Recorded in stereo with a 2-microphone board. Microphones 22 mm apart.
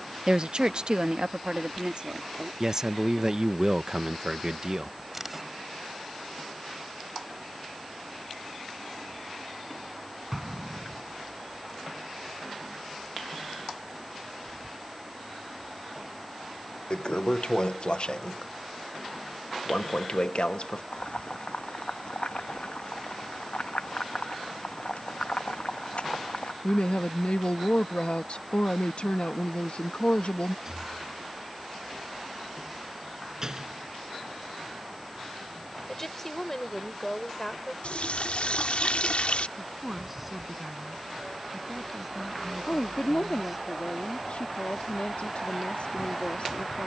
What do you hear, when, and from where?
0.3 s a woman speaking: 45° right (ahead or behind); by 2.5 s 50° right (ahead or behind)
2.6 s a man speaking: 35° right (ahead or behind)
5.1 s a camera shutter: 15° right (ahead or behind)
10.3 s an explosion: 10° right (ahead or behind)
16.9 s a toilet flushing: 50° left (ahead or behind)
20.9 s boiling: 75° left (ahead or behind)
26.6 s a woman speaking: 65° left (ahead or behind)
30.6 s a rattle: 25° right (ahead or behind)
35.9 s a woman speaking: 15° left (ahead or behind)
37.8 s a running tap: 75° left (ahead or behind)
39.6 s a woman speaking: 10° right (ahead or behind)
42.7 s a woman speaking: 85° left